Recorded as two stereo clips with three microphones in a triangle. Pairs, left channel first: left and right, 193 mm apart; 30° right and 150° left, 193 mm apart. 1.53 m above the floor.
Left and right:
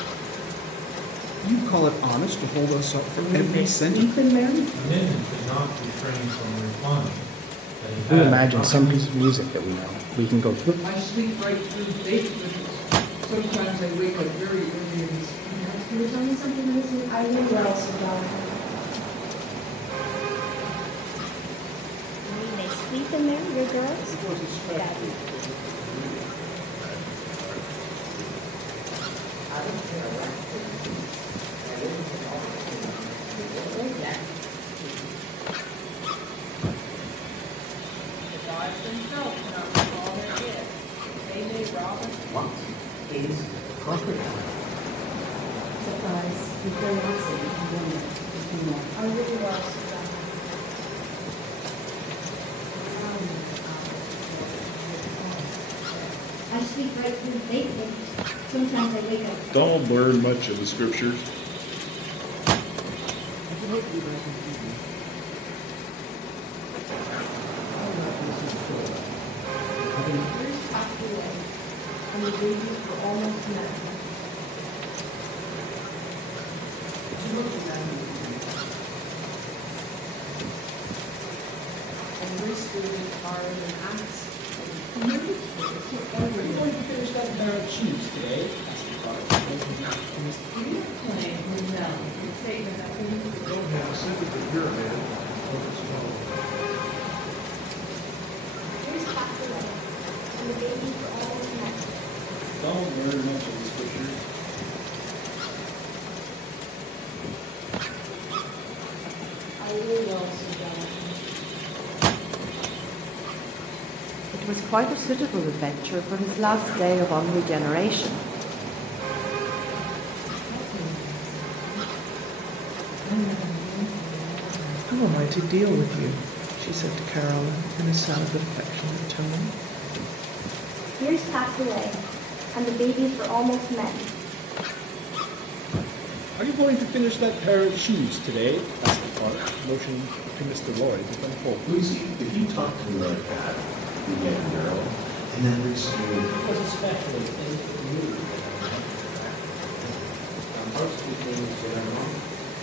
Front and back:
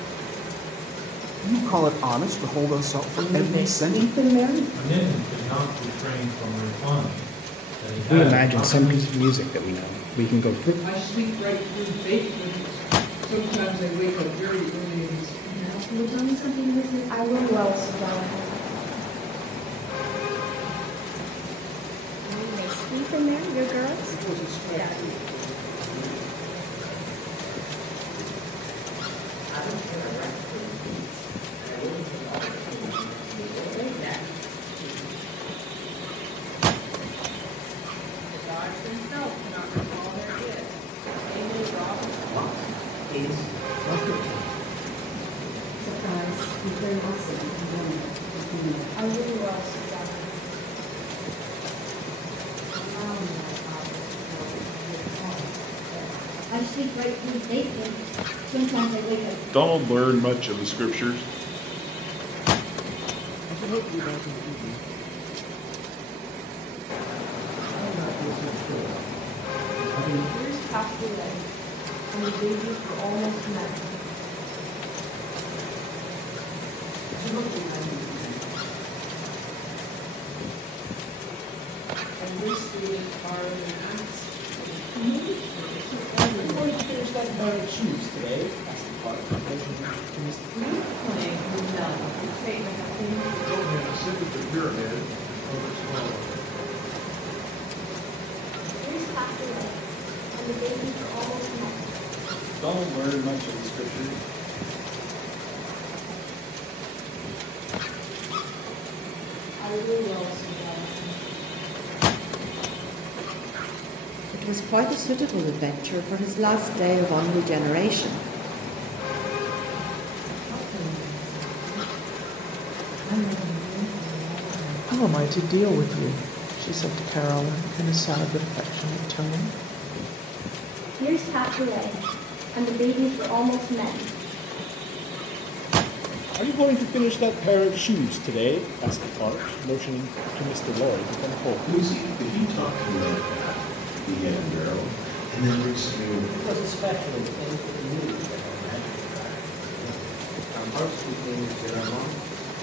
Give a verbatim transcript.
You call it honest to hold us up for every cent? Ethan, man? Minton could not refrain from replying. We imagine some piece of music that we know. We can go through. I sleep right through Beethoven. Sometimes I wake up very early in the morning. Can you tell me something, Lizzie? I will well, Savannah. They sleep in there, your girls? Gotta be. I don't care a rat for you. I wouldn't have all the things you what about that? The Dodge themselves cannot recall their gift. A J Robinson. What is Buster Point? Surprise. He's very absent from dinner. I will well, Savannah. I sleep right through Beethoven. Sometimes I wake up. Don't learn much of the scriptures. I should hope you guys will eat me. How about Missus Troy? Here's passed away, and the babies were almost men. I should hope you guys will eat me. And whispered as far as an axe. Remember, Spirit, so everyone. Are you going to finish that Barrett shoes today? Asked the clerk, motioning to Miss Tequila. You claim, no, the statement nothing. He told me I sit at the pyramid and others follow. Years passed away, and the babies were almost men. Don't learn much of the scriptures. I will well, Sir Galahad. It was quite a suitable adventure for his last day of unregeneration. I'll tell you guys something. I met a woman from the Walleye. How am I to deal with you? She said to Carolyn in a sad but affectionate tone. Years passed away, and the babies were almost men. Are you going to finish that pair of shoes today? Asked the clerk, motioning to Mister Lloyd to come forward. Lucy, if you talk to me like that, began Merrill, and then exclaimed, it was especially things that moved that had magic attraction for him. Some parts of his name is Gillenormand,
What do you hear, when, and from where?
1.4 s a man speaking: 80° left, 0.6 m
3.1 s a woman speaking: 80° left, 1.0 m
4.7 s a man speaking: 25° left, 5 m
8.0 s a man speaking: 30° right, 0.5 m
10.8 s a woman speaking: 25° right, 3.5 m
15.4 s a woman speaking: 30° right, 4.5 m
17.1 s a woman speaking: 70° left, 1.4 m
22.2 s a woman speaking: 130° left, 0.7 m
24.1 s a man speaking: 10° right, 1.2 m
29.5 s a man speaking: 25° right, 4 m
33.5 s a woman speaking: 30° right, 1.8 m
38.3 s a woman speaking: 160° left, 1.9 m
42.3 s a man speaking: 165° left, 2.5 m
45.8 s a woman speaking: 5° left, 3.5 m
49.0 s a woman speaking: 135° right, 1.7 m
52.8 s a woman speaking: 75° left, 5.5 m
56.5 s a woman speaking: 115° left, 3 m
59.5 s a man speaking: 65° left, 0.6 m
63.5 s a man speaking: 80° right, 0.6 m
67.7 s a man speaking: 100° left, 5.5 m
70.3 s a woman speaking: 55° left, 2.5 m
77.1 s a man speaking: 80° left, 4 m
82.2 s a woman speaking: 15° left, 2 m
84.9 s a woman speaking: 40° right, 3.5 m
86.4 s a man speaking: 90° left, 1.6 m
90.5 s a woman speaking: 70° left, 1.8 m
93.3 s a man speaking: 70° left, 1.9 m
98.8 s a woman speaking: 145° right, 2.5 m
102.6 s a man speaking: 60° left, 5 m
109.6 s a woman speaking: 25° left, 4 m
114.3 s a woman speaking: 170° right, 0.8 m
120.5 s a woman speaking: 90° left, 1.8 m
124.9 s a woman speaking: 100° right, 0.6 m
131.0 s a woman speaking: straight behind, 1.2 m
136.4 s a man speaking: 80° right, 0.5 m
141.7 s a man speaking: 20° right, 3 m
146.3 s a man speaking: 75° left, 2.5 m
150.5 s a man speaking: 50° left, 6 m